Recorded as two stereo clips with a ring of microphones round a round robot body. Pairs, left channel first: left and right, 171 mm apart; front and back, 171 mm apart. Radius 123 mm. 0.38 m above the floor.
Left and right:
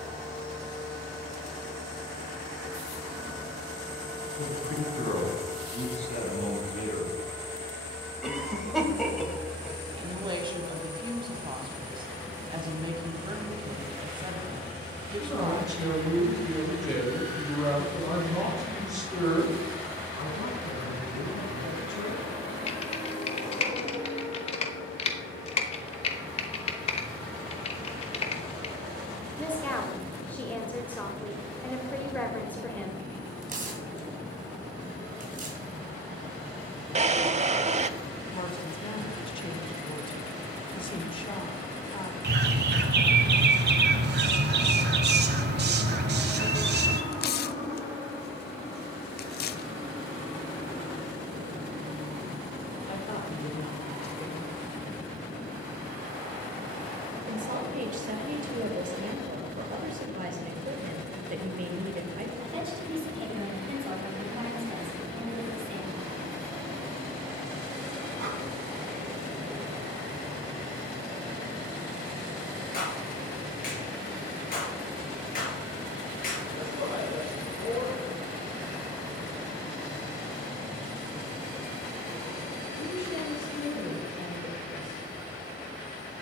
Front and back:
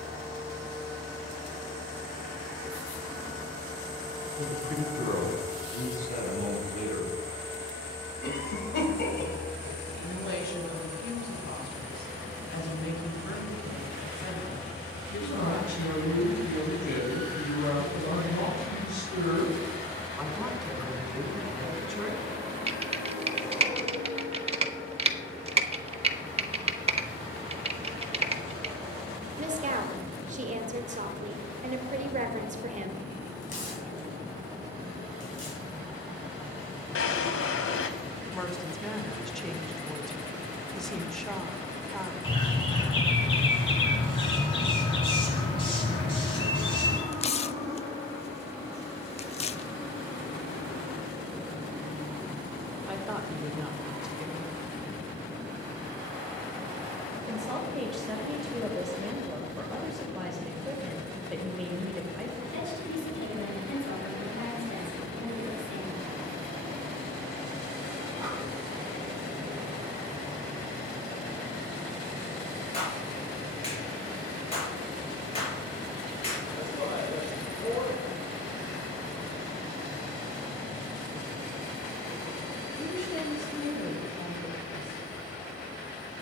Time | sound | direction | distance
4.4 | a man speaking | 40° left | 3 m
8.2 | a cough | 5° right | 3 m
9.9 | a woman speaking | 30° right | 2.5 m
15.1 | a man speaking | 20° left | 4.5 m
20.1 | a man speaking | 85° left | 4.5 m
22.7 | typing on a keyboard | 135° left | 0.9 m
29.4 | a woman speaking | 170° left | 1.4 m
33.4 | tearing paper | 55° right | 2.5 m
37.0 | a drawer | 35° right | 0.6 m
38.3 | a woman speaking | 85° left | 1.4 m
42.2 | a bird | 70° right | 0.9 m
47.1 | tearing paper | 60° left | 0.5 m
52.9 | a woman speaking | 100° left | 1.2 m
57.3 | a woman speaking | 90° right | 1.8 m
62.4 | a woman speaking | 35° right | 4.5 m
68.2 | breathing | 100° right | 1.7 m
72.7 | a clap | 55° left | 5 m
76.5 | a man speaking | 55° left | 4.5 m
82.8 | a woman speaking | 65° left | 4 m